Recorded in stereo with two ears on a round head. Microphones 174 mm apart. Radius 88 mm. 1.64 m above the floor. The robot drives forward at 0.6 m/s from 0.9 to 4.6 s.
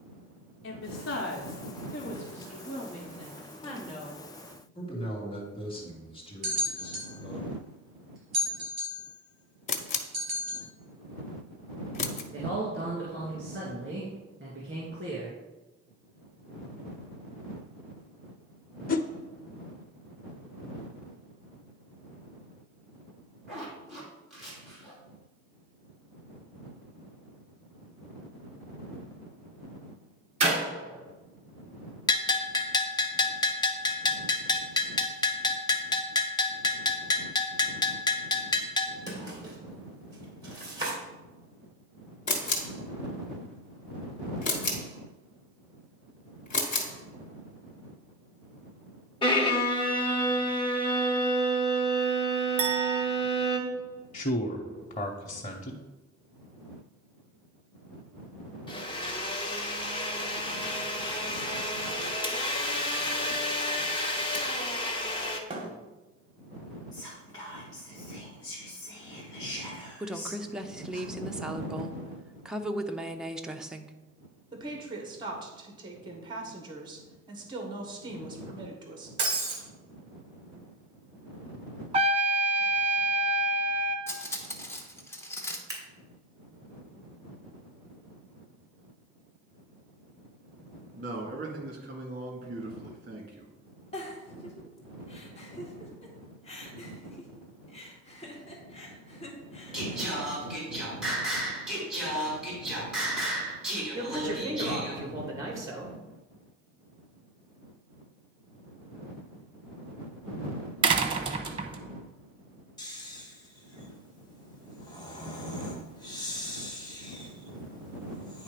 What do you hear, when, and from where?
0.6 s a woman speaking: 80° left, 0.8 m; by 4.2 s 20° left (ahead or behind), 2 m
4.8 s a man speaking: 30° left (ahead or behind), 2.5 m
6.4 s a bell: 50° right (ahead or behind), 3.5 m
9.7 s a camera shutter: 40° left (ahead or behind), 0.7 m
12.3 s a man speaking: 55° right (ahead or behind), 2 m
18.9 s a whoosh: 50° left (ahead or behind), 0.6 m
23.5 s a zipper: centre (ahead or behind), 3 m
30.4 s a clap: 35° right (ahead or behind), 3 m
32.1 s a bell: 25° left (ahead or behind), 0.6 m
39.1 s a drawer: 25° right (ahead or behind), 3 m
42.3 s a camera shutter: 45° left (ahead or behind), 2 m
49.2 s a violin: 30° left (ahead or behind), 0.9 m
52.6 s a clink: 40° right (ahead or behind), 1.1 m
54.1 s a man speaking: 35° left (ahead or behind), 0.6 m
58.7 s a blender: 25° left (ahead or behind), 0.9 m
65.5 s a thud: 30° right (ahead or behind), 1.8 m
66.9 s whispering: 20° left (ahead or behind), 1.3 m
70.0 s a woman speaking: 5° right (ahead or behind), 0.6 m
74.5 s a woman speaking: 25° right (ahead or behind), 1.3 m
79.2 s breaking glass: 30° right (ahead or behind), 1.9 m
81.9 s a trumpet: 30° right (ahead or behind), 0.7 m
84.1 s cutlery clinking: 15° left (ahead or behind), 0.8 m
85.7 s scissors: 20° right (ahead or behind), 2.5 m
90.9 s a man speaking: 50° right (ahead or behind), 2 m
93.9 s a giggle: 35° left (ahead or behind), 1.9 m
99.7 s singing: 5° right (ahead or behind), 3.5 m
103.9 s a man speaking: 20° right (ahead or behind), 2.5 m
110.8 s a door slam: 30° right (ahead or behind), 0.7 m
112.8 s snoring: 25° left (ahead or behind), 1.2 m